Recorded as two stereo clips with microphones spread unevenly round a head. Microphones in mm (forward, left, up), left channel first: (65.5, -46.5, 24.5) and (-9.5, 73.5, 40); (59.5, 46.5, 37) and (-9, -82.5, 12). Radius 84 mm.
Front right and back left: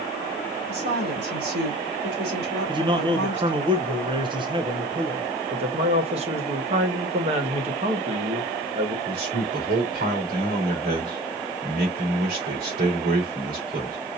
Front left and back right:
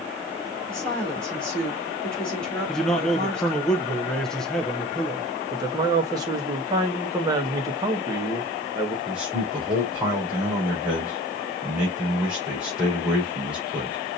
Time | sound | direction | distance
0.7 | a woman speaking | 150° left | 3 m
2.7 | a man speaking | 165° left | 0.6 m
5.5 | a man speaking | 175° left | 1.1 m
9.1 | a man speaking | 160° left | 3.5 m